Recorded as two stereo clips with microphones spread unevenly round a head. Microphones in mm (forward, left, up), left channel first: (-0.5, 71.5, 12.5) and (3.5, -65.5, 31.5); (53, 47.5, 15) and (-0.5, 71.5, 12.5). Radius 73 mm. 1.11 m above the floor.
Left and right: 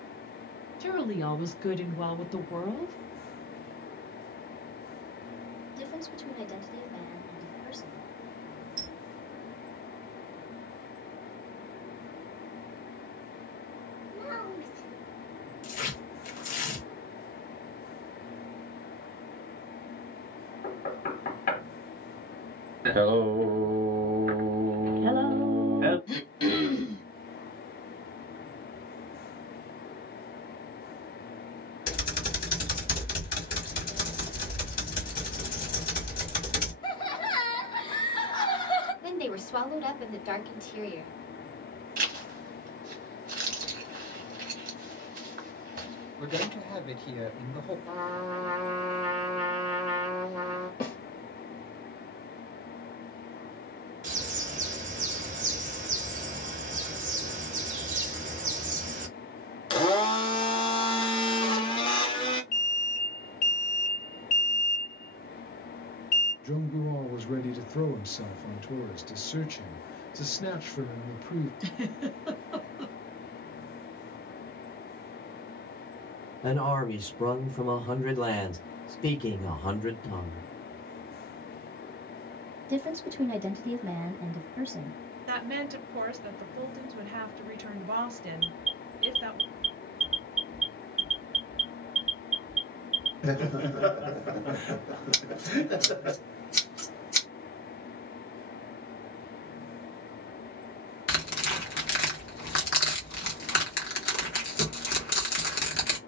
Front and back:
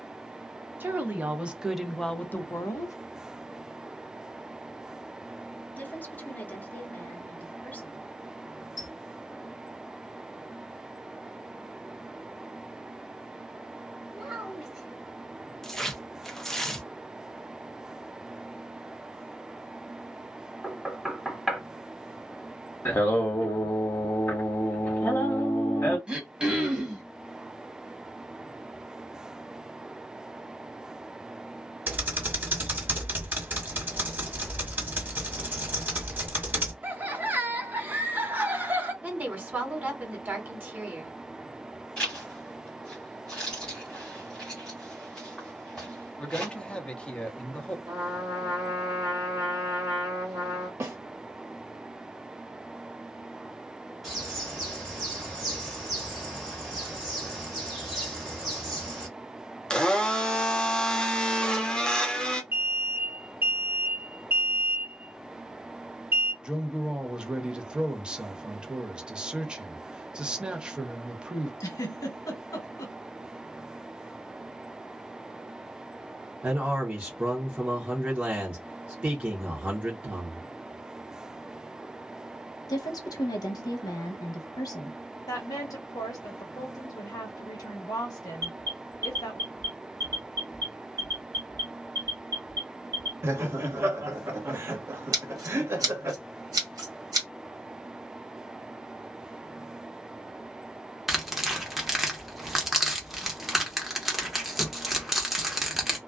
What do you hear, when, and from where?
0.8 s a woman speaking: 100° left, 1.2 m; by 3.0 s straight ahead, 0.8 m
5.8 s a woman speaking: 35° left, 1.0 m
8.8 s a squeak: 30° right, 0.5 m
14.1 s a child speaking: 80° left, 1.3 m
15.6 s tearing paper: 60° left, 0.7 m
20.6 s knocking: 60° left, 1.0 m
22.9 s singing: 85° right, 0.6 m
26.1 s throat clearing: 95° left, 1.0 m
31.9 s typing on a keyboard: 100° left, 1.6 m
36.8 s laughter: 120° left, 0.8 m
39.0 s a woman speaking: 100° left, 1.6 m
42.0 s a zipper: 105° right, 0.9 m
46.2 s a man speaking: 45° left, 0.8 m
47.9 s a trumpet: 170° right, 0.9 m
50.8 s a snare drum: 120° left, 1.5 m
54.0 s a bird: 110° right, 0.8 m
59.7 s a blender: 40° left, 0.6 m
62.5 s an alarm: 110° left, 0.9 m
66.4 s a man speaking: 80° left, 0.9 m
71.6 s a giggle: straight ahead, 0.9 m
76.4 s a man speaking: 110° left, 0.8 m
82.7 s a woman speaking: 15° right, 0.8 m
85.3 s a woman speaking: 70° right, 0.6 m
88.4 s an alarm: 175° right, 0.8 m
93.2 s laughter: 110° left, 1.3 m
95.1 s scissors: 165° left, 1.5 m
101.1 s tearing paper: 70° left, 1.1 m